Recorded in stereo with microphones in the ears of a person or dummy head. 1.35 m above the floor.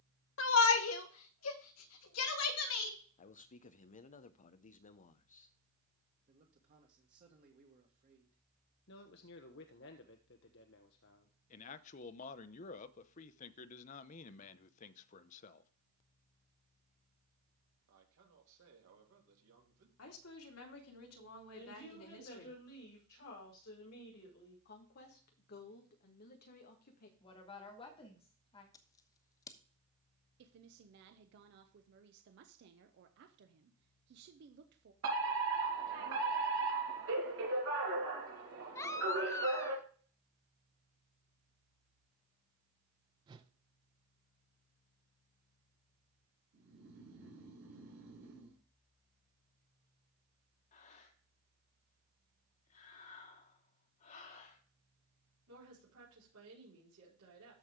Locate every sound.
0.4 s a shout: 65° left (ahead or behind), 1.0 m; by 3.0 s 85° left, 2 m
3.2 s a man speaking: 40° left (ahead or behind), 0.5 m
6.3 s a man speaking: 40° right (ahead or behind), 1.4 m
8.9 s a man speaking: 60° left (ahead or behind), 0.8 m
11.5 s a man speaking: 40° left (ahead or behind), 0.6 m
17.9 s a man speaking: 75° right (ahead or behind), 2.5 m
20.0 s a woman speaking: 85° left, 2 m
21.5 s a woman speaking: 55° left (ahead or behind), 5 m
24.6 s a woman speaking: 55° left (ahead or behind), 1.5 m
27.2 s a woman speaking: 30° left (ahead or behind), 2 m
28.7 s scissors: 20° left (ahead or behind), 1.0 m
30.4 s a woman speaking: 60° right (ahead or behind), 0.7 m
35.0 s a fire alarm: 75° right (ahead or behind), 3.5 m
38.8 s a baby crying: 15° left (ahead or behind), 0.6 m
43.3 s a whoosh: 25° right (ahead or behind), 0.7 m
46.5 s snoring: 75° right (ahead or behind), 2.5 m
50.7 s breathing: 45° left (ahead or behind), 1.3 m
55.5 s a woman speaking: 85° right, 4.5 m